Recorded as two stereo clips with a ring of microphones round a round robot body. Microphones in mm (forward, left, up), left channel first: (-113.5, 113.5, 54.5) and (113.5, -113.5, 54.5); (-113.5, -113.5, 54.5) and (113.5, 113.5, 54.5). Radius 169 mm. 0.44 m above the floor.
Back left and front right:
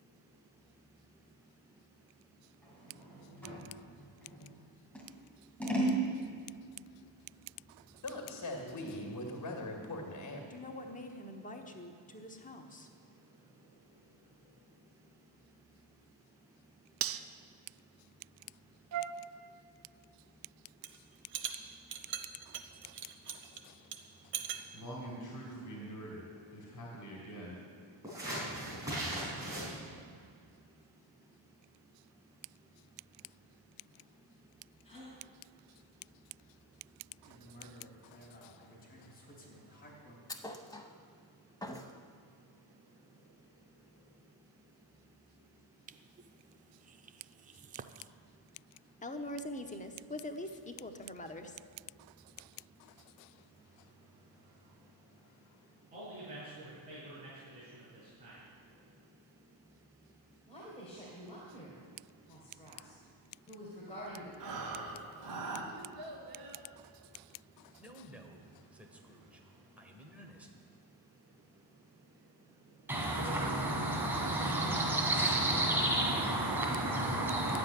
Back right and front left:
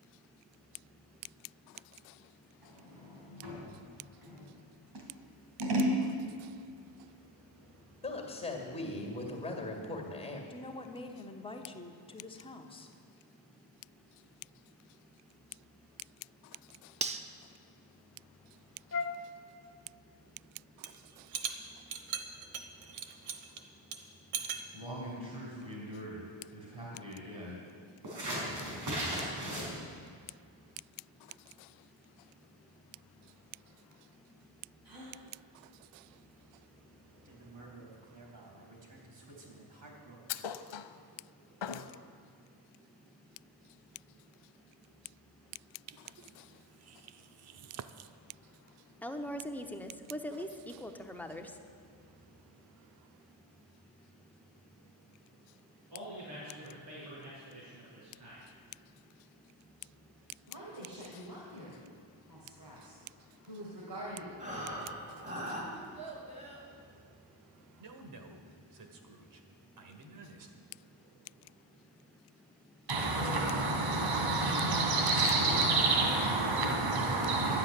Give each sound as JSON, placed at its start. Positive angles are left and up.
{"t": 2.6, "sound": "a sliding door", "azimuth_deg": 50, "distance_m": 5.0}
{"t": 5.0, "sound": "scissors", "azimuth_deg": 50, "distance_m": 2.5}
{"t": 8.0, "sound": "a woman speaking", "azimuth_deg": 155, "distance_m": 2.0}
{"t": 10.5, "sound": "a woman speaking", "azimuth_deg": 170, "distance_m": 1.2}
{"t": 17.0, "sound": "cutlery clinking", "azimuth_deg": -20, "distance_m": 0.6}
{"t": 18.9, "sound": "a flute", "azimuth_deg": -85, "distance_m": 0.7}
{"t": 20.8, "sound": "a rattle", "azimuth_deg": 10, "distance_m": 1.0}
{"t": 24.7, "sound": "a man speaking", "azimuth_deg": 115, "distance_m": 2.5}
{"t": 28.0, "sound": "scissors", "azimuth_deg": 35, "distance_m": 5.5}
{"t": 34.9, "sound": "a gasp", "azimuth_deg": 60, "distance_m": 4.0}
{"t": 37.2, "sound": "a man speaking", "azimuth_deg": 75, "distance_m": 3.5}
{"t": 40.3, "sound": "a thud", "azimuth_deg": -145, "distance_m": 0.7}
{"t": 45.9, "sound": "crushing", "azimuth_deg": 15, "distance_m": 0.5}
{"t": 49.0, "sound": "a woman speaking", "azimuth_deg": 150, "distance_m": 0.9}
{"t": 55.9, "sound": "a man speaking", "azimuth_deg": 20, "distance_m": 6.0}
{"t": 60.5, "sound": "a woman speaking", "azimuth_deg": 65, "distance_m": 3.0}
{"t": 64.4, "sound": "breathing", "azimuth_deg": -20, "distance_m": 3.0}
{"t": 65.7, "sound": "a child speaking", "azimuth_deg": -25, "distance_m": 4.0}
{"t": 67.8, "sound": "a man speaking", "azimuth_deg": 40, "distance_m": 1.7}
{"t": 72.9, "sound": "a bird", "azimuth_deg": 40, "distance_m": 2.0}